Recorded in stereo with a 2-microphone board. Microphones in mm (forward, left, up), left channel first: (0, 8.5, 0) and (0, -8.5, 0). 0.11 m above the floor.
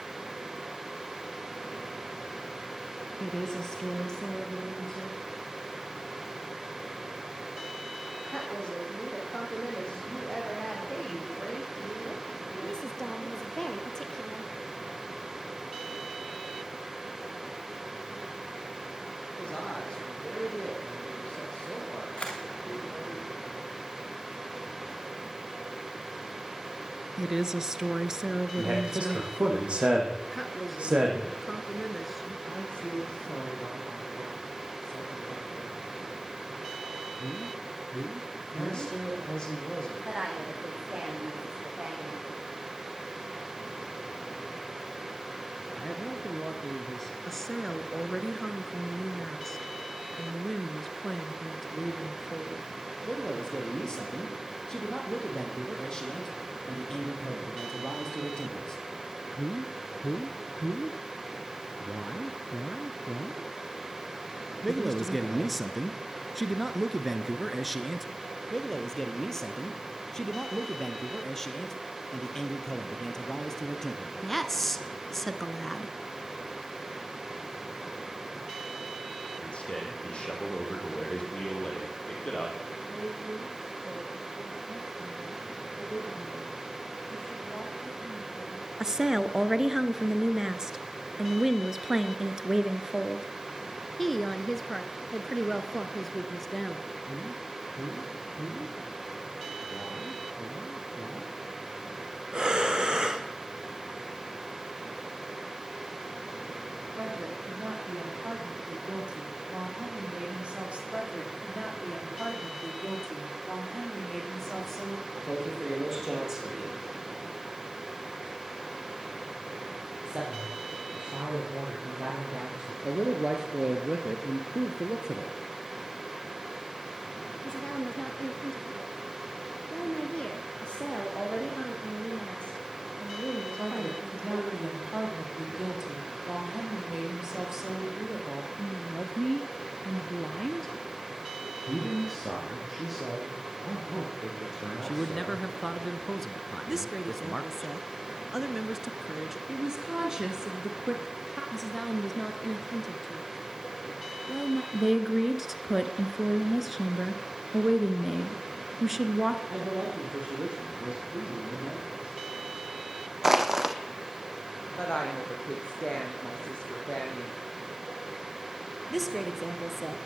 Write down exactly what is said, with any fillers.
It is a story, Sarah. That was as good a compliment as you ever had paid, right? Missus Darling was very particular. His eyes were very good, except so far. It is a story, Sarah would yeah, answer. Just her foot and said, said, Master as he was. But I never could stand Mister Fagin. I had not been walking this. A sail already hung from the mast, and the wind was playing from its waving fold. Lydia was getting me something. She did not look at Vancouver as she entered, and the angry color began to rise to her temples. Who? Who? Who? Why? Why? Why? Lydia was getting me something. She did not look at Vancouver as she answered. Lydia was getting me something. She did not look at Vancouver as she answered, and the angry color began to rise to her temple. Yes, said the lad. Instead, he shuffled over to where his wheel lay, picked it up. A sail already hung from the new mast, and the wind was playing in its waving fold. He, on his part, had pretty well fought his weakness down. Hmm? Hmm? Hmm? Frederick could not be unpardonably guilty, while Henry made himself Frederick could not be unpardonably guilty, while Henry made himself so. Thank you for your most generous reading. Seven. A shower of water came rattling down. A little rice boiled with it improved the looks of it. Missus Allen was not inconsiderate. Well, my dear, a sail already hung from the mast, and the wind was Frederick could not be unpardonably guilty, while Henry made himself so agreeable. You love me? I'm blind? Even sighed, she said, I hope it will turn out. She would so. Never have thought of imposing upon this great example said. Other members took courage. He was conscious of the quick. Missus Allen was not inattentive to it. Well, they agreed to put in Floriana's chamber a waiting maid who should watch. I believe the situation was pleasing enough. But I never could stand my sister Fanny. This great example set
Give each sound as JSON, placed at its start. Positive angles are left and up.
{"t": 3.2, "sound": "a woman speaking", "side_deg": 35, "distance_m": 2.0}
{"t": 8.2, "sound": "a woman speaking", "side_deg": 55, "distance_m": 7.0}
{"t": 12.6, "sound": "a woman speaking", "side_deg": 35, "distance_m": 2.5}
{"t": 19.4, "sound": "a man speaking", "side_deg": 75, "distance_m": 5.5}
{"t": 22.2, "sound": "a camera shutter", "side_deg": 70, "distance_m": 3.5}
{"t": 27.2, "sound": "a woman speaking", "side_deg": -35, "distance_m": 1.3}
{"t": 28.6, "sound": "a man speaking", "side_deg": -75, "distance_m": 6.5}
{"t": 30.2, "sound": "a woman speaking", "side_deg": -5, "distance_m": 1.8}
{"t": 32.4, "sound": "a man speaking", "side_deg": 65, "distance_m": 7.0}
{"t": 37.1, "sound": "a man speaking", "side_deg": -15, "distance_m": 3.0}
{"t": 38.5, "sound": "a man speaking", "side_deg": 45, "distance_m": 6.0}
{"t": 40.0, "sound": "a woman speaking", "side_deg": -60, "distance_m": 8.5}
{"t": 45.8, "sound": "a man speaking", "side_deg": 15, "distance_m": 1.9}
{"t": 47.2, "sound": "a woman speaking", "side_deg": 20, "distance_m": 1.7}
{"t": 53.0, "sound": "a man speaking", "side_deg": 40, "distance_m": 5.5}
{"t": 59.3, "sound": "a man speaking", "side_deg": 25, "distance_m": 1.4}
{"t": 64.6, "sound": "a man speaking", "side_deg": -5, "distance_m": 1.4}
{"t": 68.5, "sound": "a man speaking", "side_deg": 30, "distance_m": 2.0}
{"t": 74.2, "sound": "a woman speaking", "side_deg": 15, "distance_m": 1.3}
{"t": 79.4, "sound": "a man speaking", "side_deg": 70, "distance_m": 6.0}
{"t": 82.8, "sound": "a woman speaking", "side_deg": 65, "distance_m": 7.5}
{"t": 88.8, "sound": "a woman speaking", "side_deg": -35, "distance_m": 1.4}
{"t": 94.0, "sound": "a woman speaking", "side_deg": 15, "distance_m": 1.3}
{"t": 97.0, "sound": "a man speaking", "side_deg": 60, "distance_m": 3.5}
{"t": 102.3, "sound": "breathing", "side_deg": -45, "distance_m": 2.0}
{"t": 107.0, "sound": "a woman speaking", "side_deg": -70, "distance_m": 6.0}
{"t": 110.9, "sound": "a woman speaking", "side_deg": 20, "distance_m": 8.5}
{"t": 115.2, "sound": "a man speaking", "side_deg": -25, "distance_m": 8.0}
{"t": 120.0, "sound": "a man speaking", "side_deg": -55, "distance_m": 4.5}
{"t": 122.8, "sound": "a man speaking", "side_deg": -45, "distance_m": 2.0}
{"t": 127.4, "sound": "a woman speaking", "side_deg": 55, "distance_m": 2.5}
{"t": 130.6, "sound": "a woman speaking", "side_deg": 75, "distance_m": 5.5}
{"t": 133.6, "sound": "a woman speaking", "side_deg": -30, "distance_m": 5.0}
{"t": 138.6, "sound": "a woman speaking", "side_deg": 25, "distance_m": 1.8}
{"t": 141.6, "sound": "a man speaking", "side_deg": -10, "distance_m": 5.0}
{"t": 144.8, "sound": "a man speaking", "side_deg": 20, "distance_m": 1.3}
{"t": 146.7, "sound": "a woman speaking", "side_deg": -20, "distance_m": 1.1}
{"t": 149.5, "sound": "a woman speaking", "side_deg": -35, "distance_m": 2.0}
{"t": 151.5, "sound": "a woman speaking", "side_deg": 5, "distance_m": 1.6}
{"t": 154.7, "sound": "a woman speaking", "side_deg": -20, "distance_m": 1.6}
{"t": 159.5, "sound": "a man speaking", "side_deg": -75, "distance_m": 5.5}
{"t": 163.2, "sound": "crushing", "side_deg": -25, "distance_m": 1.5}
{"t": 164.8, "sound": "a woman speaking", "side_deg": 75, "distance_m": 4.5}
{"t": 168.9, "sound": "a woman speaking", "side_deg": -5, "distance_m": 2.5}